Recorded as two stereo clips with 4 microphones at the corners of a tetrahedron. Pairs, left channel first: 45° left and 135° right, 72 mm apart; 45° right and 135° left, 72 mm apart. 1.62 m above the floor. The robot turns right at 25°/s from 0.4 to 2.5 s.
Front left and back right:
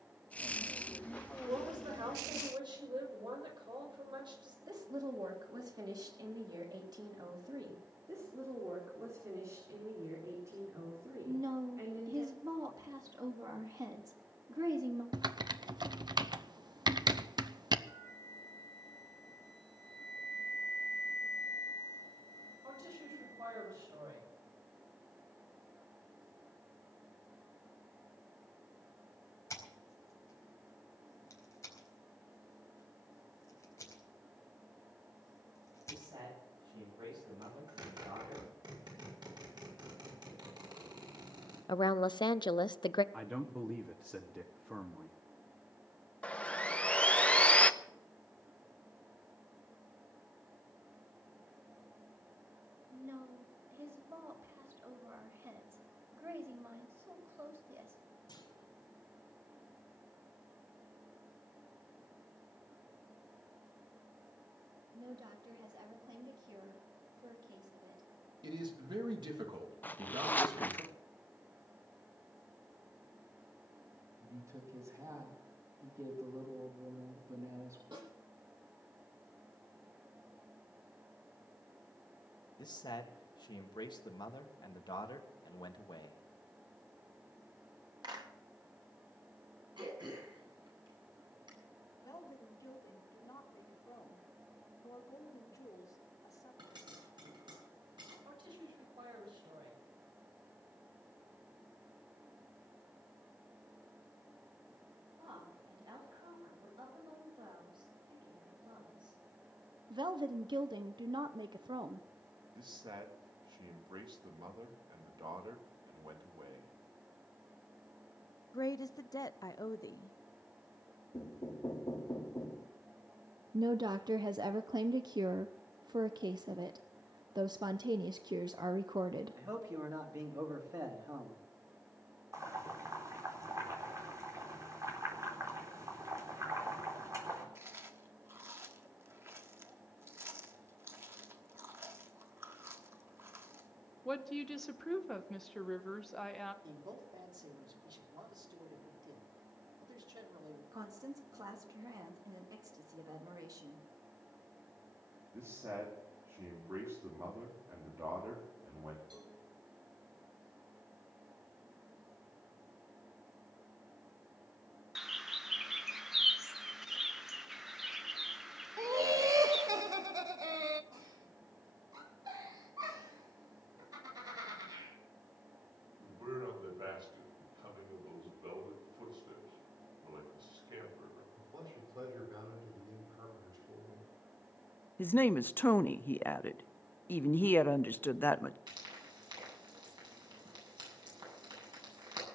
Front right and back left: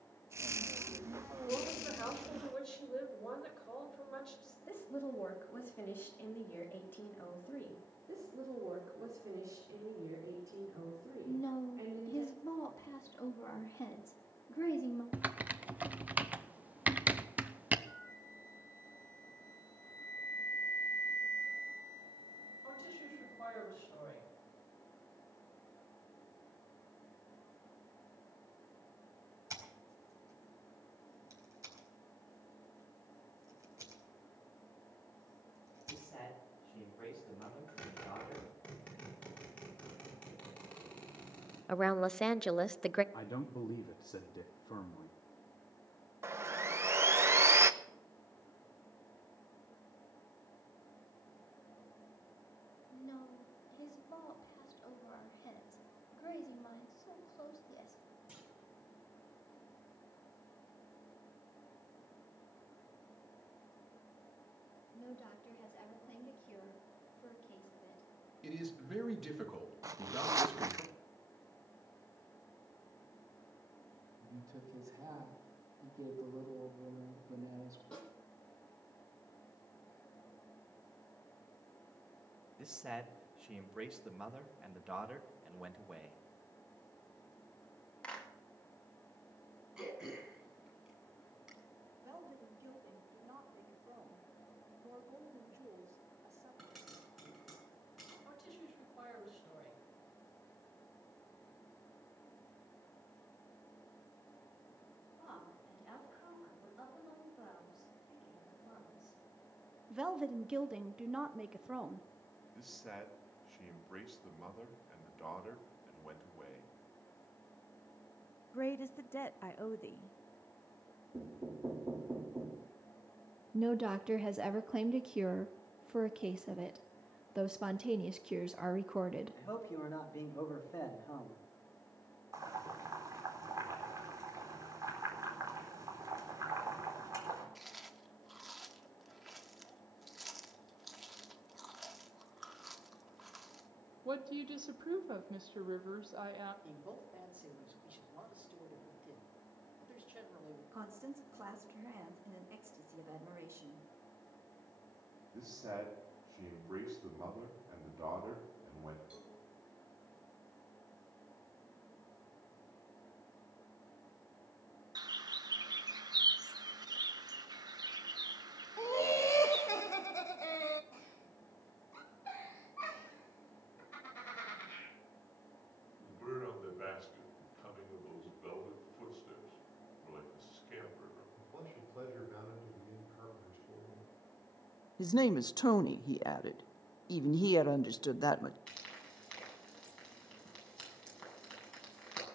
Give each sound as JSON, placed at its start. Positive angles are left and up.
{"t": 1.4, "sound": "a woman speaking", "azimuth_deg": -155, "distance_m": 7.0}
{"t": 4.7, "sound": "a woman speaking", "azimuth_deg": -105, "distance_m": 4.0}
{"t": 8.1, "sound": "a woman speaking", "azimuth_deg": 180, "distance_m": 4.0}
{"t": 11.2, "sound": "a woman speaking", "azimuth_deg": -100, "distance_m": 3.5}
{"t": 15.1, "sound": "typing on a keyboard", "azimuth_deg": -155, "distance_m": 0.7}
{"t": 17.9, "sound": "a flute", "azimuth_deg": -165, "distance_m": 6.5}
{"t": 22.6, "sound": "a woman speaking", "azimuth_deg": -110, "distance_m": 7.5}
{"t": 29.5, "sound": "scissors", "azimuth_deg": 90, "distance_m": 4.0}
{"t": 35.9, "sound": "a man speaking", "azimuth_deg": -125, "distance_m": 10.0}
{"t": 37.4, "sound": "a zipper", "azimuth_deg": -120, "distance_m": 5.0}
{"t": 41.7, "sound": "a woman speaking", "azimuth_deg": 35, "distance_m": 0.5}
{"t": 43.1, "sound": "a man speaking", "azimuth_deg": -60, "distance_m": 1.1}
{"t": 46.2, "sound": "sawing", "azimuth_deg": 105, "distance_m": 0.7}
{"t": 52.9, "sound": "a woman speaking", "azimuth_deg": -80, "distance_m": 3.0}
{"t": 58.3, "sound": "a clunk", "azimuth_deg": 60, "distance_m": 4.5}
{"t": 64.9, "sound": "a woman speaking", "azimuth_deg": -115, "distance_m": 4.0}
{"t": 68.4, "sound": "a man speaking", "azimuth_deg": -140, "distance_m": 3.0}
{"t": 69.8, "sound": "a zipper", "azimuth_deg": 105, "distance_m": 0.6}
{"t": 74.2, "sound": "a woman speaking", "azimuth_deg": 175, "distance_m": 3.0}
{"t": 77.9, "sound": "a snare drum", "azimuth_deg": -120, "distance_m": 9.5}
{"t": 82.6, "sound": "a man speaking", "azimuth_deg": 55, "distance_m": 1.9}
{"t": 88.0, "sound": "a clap", "azimuth_deg": -120, "distance_m": 3.0}
{"t": 89.8, "sound": "throat clearing", "azimuth_deg": -145, "distance_m": 9.5}
{"t": 92.0, "sound": "a woman speaking", "azimuth_deg": 85, "distance_m": 3.5}
{"t": 96.6, "sound": "a pop", "azimuth_deg": -135, "distance_m": 7.5}
{"t": 98.2, "sound": "a woman speaking", "azimuth_deg": -135, "distance_m": 9.5}
{"t": 105.2, "sound": "a woman speaking", "azimuth_deg": -145, "distance_m": 8.0}
{"t": 109.9, "sound": "a woman speaking", "azimuth_deg": -145, "distance_m": 0.9}
{"t": 112.5, "sound": "a man speaking", "azimuth_deg": -135, "distance_m": 2.5}
{"t": 118.5, "sound": "a woman speaking", "azimuth_deg": 10, "distance_m": 0.6}
{"t": 121.1, "sound": "knocking", "azimuth_deg": 75, "distance_m": 2.0}
{"t": 123.5, "sound": "a woman speaking", "azimuth_deg": -145, "distance_m": 0.7}
{"t": 129.3, "sound": "a man speaking", "azimuth_deg": -100, "distance_m": 3.0}
{"t": 132.3, "sound": "boiling", "azimuth_deg": 180, "distance_m": 4.0}
{"t": 137.6, "sound": "chewing", "azimuth_deg": -135, "distance_m": 1.3}
{"t": 144.1, "sound": "a woman speaking", "azimuth_deg": 130, "distance_m": 1.4}
{"t": 146.6, "sound": "a man speaking", "azimuth_deg": -155, "distance_m": 3.0}
{"t": 150.7, "sound": "a woman speaking", "azimuth_deg": -170, "distance_m": 3.0}
{"t": 155.3, "sound": "a man speaking", "azimuth_deg": 175, "distance_m": 3.5}
{"t": 159.1, "sound": "a cowbell", "azimuth_deg": -150, "distance_m": 8.0}
{"t": 164.9, "sound": "a bird", "azimuth_deg": 140, "distance_m": 0.7}
{"t": 168.8, "sound": "laughter", "azimuth_deg": -95, "distance_m": 1.1}
{"t": 170.9, "sound": "a giggle", "azimuth_deg": -110, "distance_m": 9.5}
{"t": 176.0, "sound": "a man speaking", "azimuth_deg": -135, "distance_m": 9.5}
{"t": 181.4, "sound": "a man speaking", "azimuth_deg": -165, "distance_m": 5.0}
{"t": 185.0, "sound": "a woman speaking", "azimuth_deg": -20, "distance_m": 0.5}
{"t": 188.7, "sound": "frying", "azimuth_deg": -125, "distance_m": 8.5}